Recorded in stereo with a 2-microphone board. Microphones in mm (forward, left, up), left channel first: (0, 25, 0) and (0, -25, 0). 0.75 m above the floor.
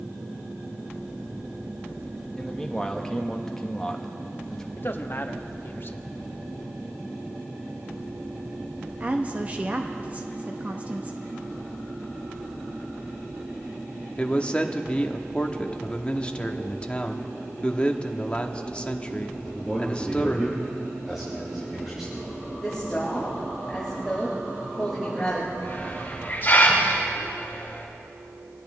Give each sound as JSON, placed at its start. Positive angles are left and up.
{"t": 2.4, "sound": "a man speaking", "side_deg": 15, "distance_m": 1.1}
{"t": 4.8, "sound": "a man speaking", "side_deg": 45, "distance_m": 0.9}
{"t": 9.0, "sound": "a woman speaking", "side_deg": -30, "distance_m": 0.7}
{"t": 14.2, "sound": "a man speaking", "side_deg": 25, "distance_m": 1.1}
{"t": 19.4, "sound": "a man speaking", "side_deg": -5, "distance_m": 3.0}
{"t": 22.6, "sound": "a woman speaking", "side_deg": 5, "distance_m": 4.0}
{"t": 25.6, "sound": "a hiss", "side_deg": 40, "distance_m": 4.5}